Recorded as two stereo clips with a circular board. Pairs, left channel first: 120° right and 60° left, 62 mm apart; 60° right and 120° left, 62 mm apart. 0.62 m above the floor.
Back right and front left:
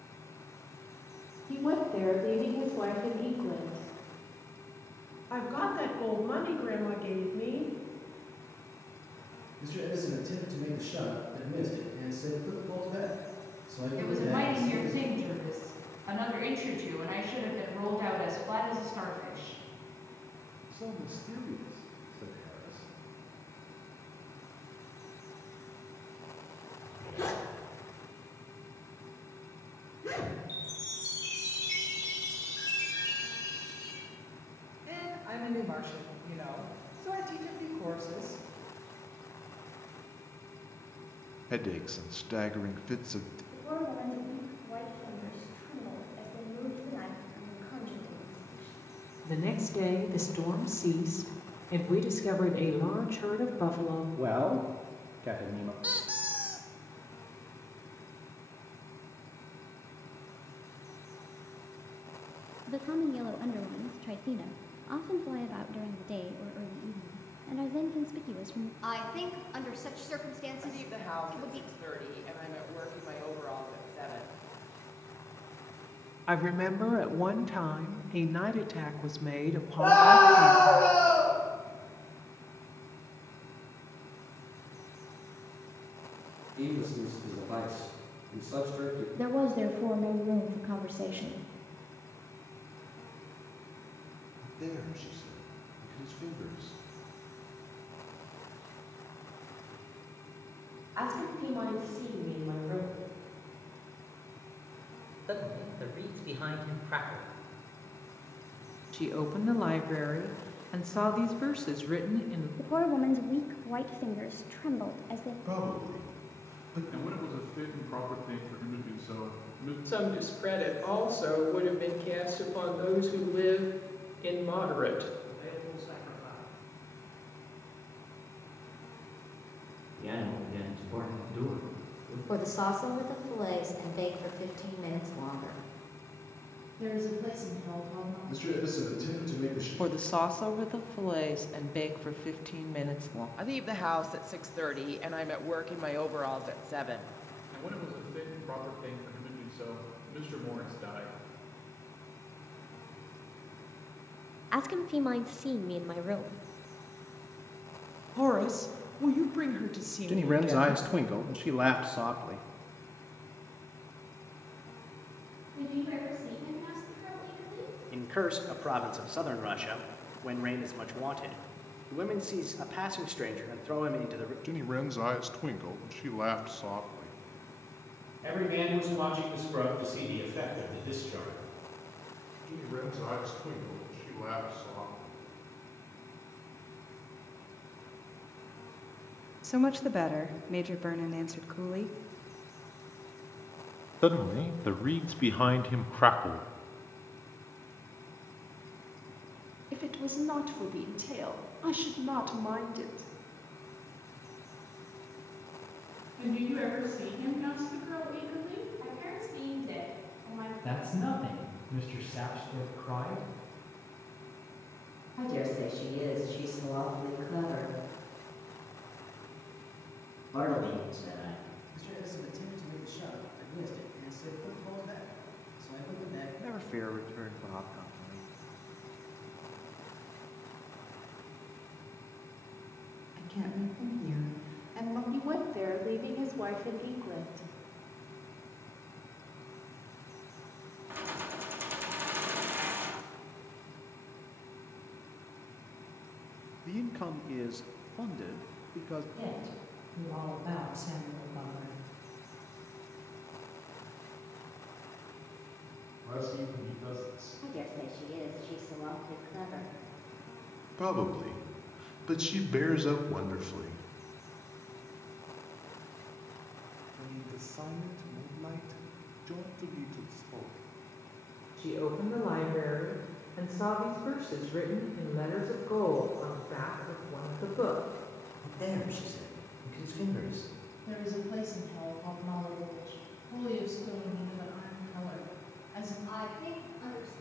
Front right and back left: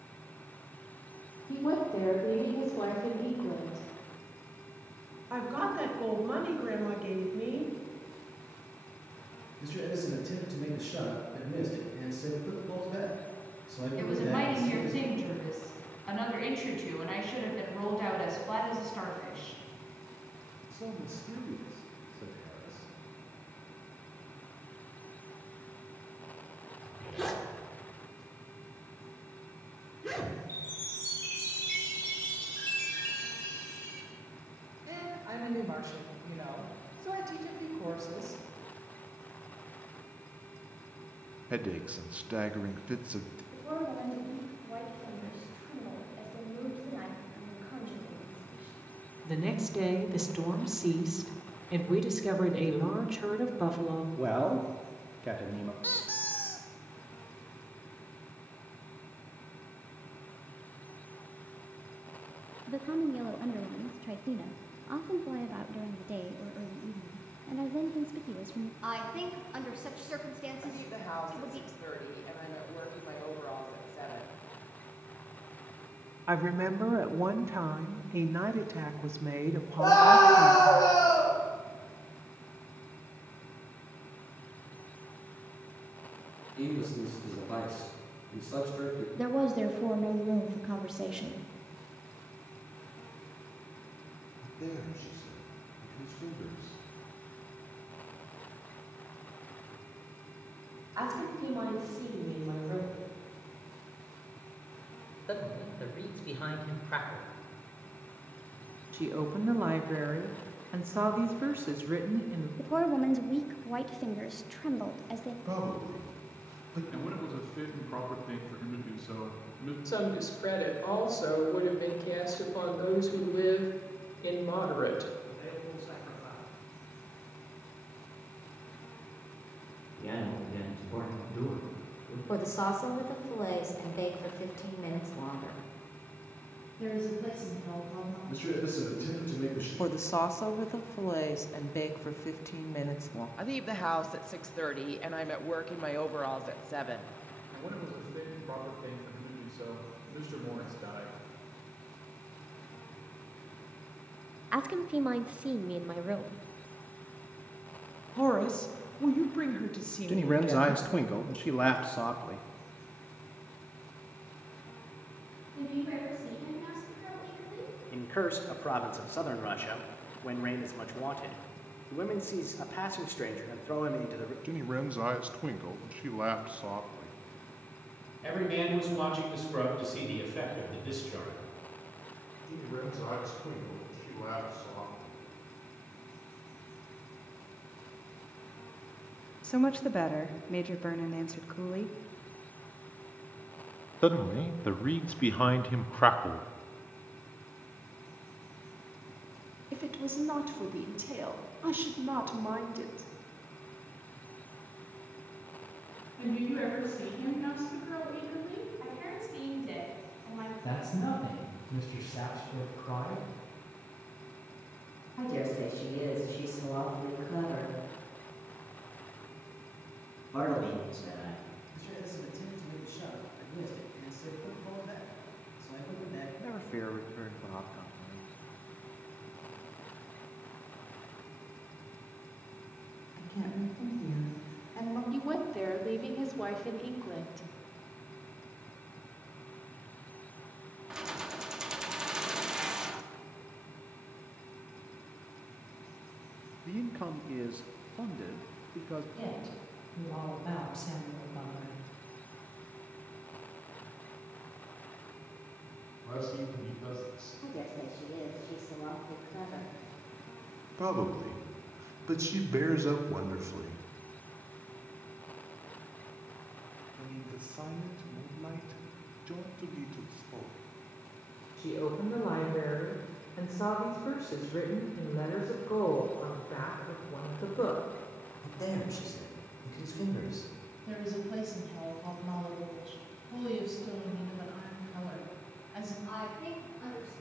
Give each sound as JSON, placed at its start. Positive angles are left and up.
{"t": 1.5, "sound": "a woman speaking", "azimuth_deg": -55, "distance_m": 1.7}
{"t": 5.3, "sound": "a woman speaking", "azimuth_deg": -170, "distance_m": 3.0}
{"t": 9.6, "sound": "a man speaking", "azimuth_deg": 35, "distance_m": 7.5}
{"t": 14.0, "sound": "a woman speaking", "azimuth_deg": 25, "distance_m": 4.5}
{"t": 20.7, "sound": "a man speaking", "azimuth_deg": 105, "distance_m": 1.5}
{"t": 26.8, "sound": "a zipper", "azimuth_deg": -145, "distance_m": 1.8}
{"t": 30.5, "sound": "a chime", "azimuth_deg": -115, "distance_m": 6.0}
{"t": 34.9, "sound": "a woman speaking", "azimuth_deg": 95, "distance_m": 2.5}
{"t": 41.5, "sound": "a man speaking", "azimuth_deg": 170, "distance_m": 0.7}
{"t": 43.5, "sound": "a woman speaking", "azimuth_deg": -175, "distance_m": 3.5}
{"t": 49.2, "sound": "a woman speaking", "azimuth_deg": -155, "distance_m": 1.3}
{"t": 54.1, "sound": "a man speaking", "azimuth_deg": 40, "distance_m": 1.0}
{"t": 55.8, "sound": "a squeak", "azimuth_deg": -5, "distance_m": 1.2}
{"t": 62.7, "sound": "a woman speaking", "azimuth_deg": 115, "distance_m": 0.6}
{"t": 68.8, "sound": "a woman speaking", "azimuth_deg": 160, "distance_m": 1.1}
{"t": 70.6, "sound": "a woman speaking", "azimuth_deg": -60, "distance_m": 1.8}
{"t": 76.3, "sound": "a woman speaking", "azimuth_deg": 145, "distance_m": 0.8}
{"t": 79.8, "sound": "a scream", "azimuth_deg": -65, "distance_m": 2.5}
{"t": 86.6, "sound": "a man speaking", "azimuth_deg": 15, "distance_m": 6.5}
{"t": 89.2, "sound": "a woman speaking", "azimuth_deg": 50, "distance_m": 1.0}
{"t": 94.4, "sound": "a man speaking", "azimuth_deg": -20, "distance_m": 1.5}
{"t": 101.0, "sound": "a woman speaking", "azimuth_deg": 90, "distance_m": 3.0}
{"t": 105.3, "sound": "a man speaking", "azimuth_deg": 5, "distance_m": 2.5}
{"t": 108.9, "sound": "a woman speaking", "azimuth_deg": 165, "distance_m": 0.8}
{"t": 112.6, "sound": "a woman speaking", "azimuth_deg": -145, "distance_m": 0.8}
{"t": 115.5, "sound": "a man speaking", "azimuth_deg": 90, "distance_m": 2.0}
{"t": 116.9, "sound": "a man speaking", "azimuth_deg": -135, "distance_m": 1.5}
{"t": 119.8, "sound": "a woman speaking", "azimuth_deg": -65, "distance_m": 2.0}
{"t": 125.3, "sound": "a man speaking", "azimuth_deg": -115, "distance_m": 5.5}
{"t": 130.0, "sound": "a man speaking", "azimuth_deg": -5, "distance_m": 2.0}
{"t": 132.3, "sound": "a woman speaking", "azimuth_deg": -100, "distance_m": 1.4}
{"t": 136.8, "sound": "a woman speaking", "azimuth_deg": 10, "distance_m": 6.5}
{"t": 138.3, "sound": "a man speaking", "azimuth_deg": -115, "distance_m": 6.0}
{"t": 139.8, "sound": "a woman speaking", "azimuth_deg": -60, "distance_m": 0.8}
{"t": 143.4, "sound": "a woman speaking", "azimuth_deg": 0, "distance_m": 0.6}
{"t": 147.5, "sound": "a man speaking", "azimuth_deg": 130, "distance_m": 2.0}
{"t": 154.5, "sound": "a woman speaking", "azimuth_deg": 125, "distance_m": 0.5}
{"t": 158.2, "sound": "a woman speaking", "azimuth_deg": -25, "distance_m": 1.0}
{"t": 160.1, "sound": "a man speaking", "azimuth_deg": 0, "distance_m": 0.7}
{"t": 165.6, "sound": "a woman speaking", "azimuth_deg": 50, "distance_m": 5.5}
{"t": 167.9, "sound": "a man speaking", "azimuth_deg": -10, "distance_m": 1.2}
{"t": 174.4, "sound": "a man speaking", "azimuth_deg": 135, "distance_m": 0.6}
{"t": 178.2, "sound": "a man speaking", "azimuth_deg": 25, "distance_m": 3.5}
{"t": 182.5, "sound": "a man speaking", "azimuth_deg": -40, "distance_m": 2.5}
{"t": 189.4, "sound": "a woman speaking", "azimuth_deg": -25, "distance_m": 0.6}
{"t": 194.0, "sound": "a man speaking", "azimuth_deg": -95, "distance_m": 0.6}
{"t": 199.7, "sound": "a woman speaking", "azimuth_deg": 95, "distance_m": 1.3}
{"t": 206.2, "sound": "a woman speaking", "azimuth_deg": 0, "distance_m": 6.5}
{"t": 208.8, "sound": "a woman speaking", "azimuth_deg": 40, "distance_m": 5.5}
{"t": 210.6, "sound": "a man speaking", "azimuth_deg": -50, "distance_m": 3.0}
{"t": 215.2, "sound": "a woman speaking", "azimuth_deg": -105, "distance_m": 6.0}
{"t": 220.3, "sound": "a man speaking", "azimuth_deg": -135, "distance_m": 6.5}
{"t": 221.7, "sound": "a man speaking", "azimuth_deg": -105, "distance_m": 3.5}
{"t": 226.4, "sound": "a man speaking", "azimuth_deg": -30, "distance_m": 1.0}
{"t": 233.2, "sound": "a woman speaking", "azimuth_deg": -20, "distance_m": 2.0}
{"t": 235.1, "sound": "a woman speaking", "azimuth_deg": 25, "distance_m": 1.5}
{"t": 240.9, "sound": "keys jangling", "azimuth_deg": 50, "distance_m": 0.7}
{"t": 246.7, "sound": "a man speaking", "azimuth_deg": 155, "distance_m": 0.6}
{"t": 249.2, "sound": "a woman speaking", "azimuth_deg": 20, "distance_m": 4.0}
{"t": 256.0, "sound": "a man speaking", "azimuth_deg": 15, "distance_m": 4.5}
{"t": 257.4, "sound": "a woman speaking", "azimuth_deg": -45, "distance_m": 1.6}
{"t": 260.8, "sound": "a man speaking", "azimuth_deg": 130, "distance_m": 1.4}
{"t": 267.0, "sound": "a man speaking", "azimuth_deg": 60, "distance_m": 1.3}
{"t": 271.6, "sound": "a woman speaking", "azimuth_deg": -95, "distance_m": 1.5}
{"t": 278.4, "sound": "a man speaking", "azimuth_deg": -70, "distance_m": 3.0}
{"t": 280.9, "sound": "a woman speaking", "azimuth_deg": -155, "distance_m": 4.5}
{"t": 286.0, "sound": "a woman speaking", "azimuth_deg": -125, "distance_m": 7.0}